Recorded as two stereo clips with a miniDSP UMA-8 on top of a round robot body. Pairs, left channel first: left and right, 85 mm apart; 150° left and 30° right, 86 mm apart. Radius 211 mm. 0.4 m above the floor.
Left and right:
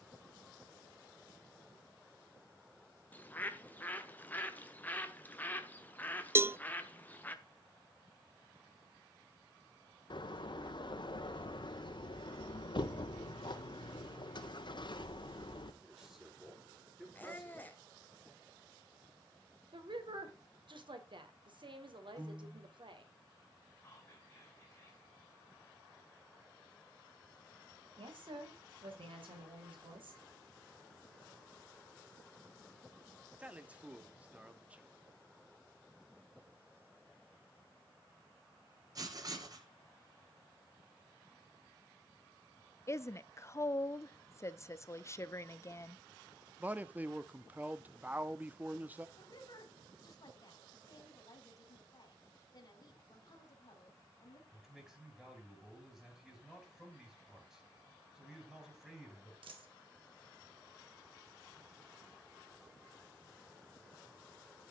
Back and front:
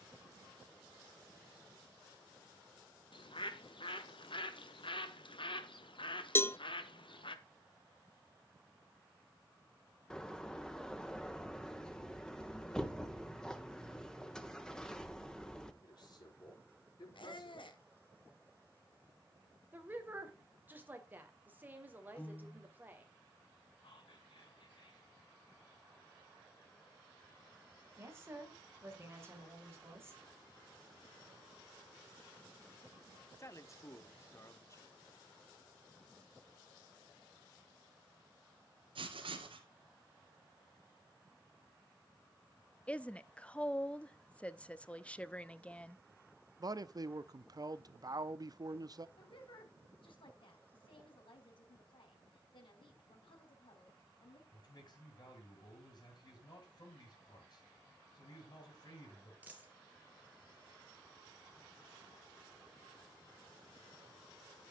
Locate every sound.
3.1 s a bird: 160° left, 1.7 m
6.3 s a cowbell: 150° right, 0.5 m
10.1 s a door slam: 70° left, 1.4 m
15.8 s a man speaking: 175° right, 9 m
17.1 s a squeak: 160° left, 2 m
19.7 s a woman speaking: 100° right, 3 m
22.2 s a piano: 135° right, 6 m
23.8 s whispering: 155° left, 3.5 m
28.0 s a woman speaking: 90° right, 5.5 m
33.4 s a man speaking: 160° right, 1.8 m
39.0 s writing: 45° right, 2.5 m
42.9 s a woman speaking: 85° left, 1.0 m
46.6 s a man speaking: 25° right, 1.0 m
49.2 s a woman speaking: 135° left, 3.5 m
54.5 s a man speaking: 175° right, 9 m
59.4 s a dropped coin: 100° right, 3 m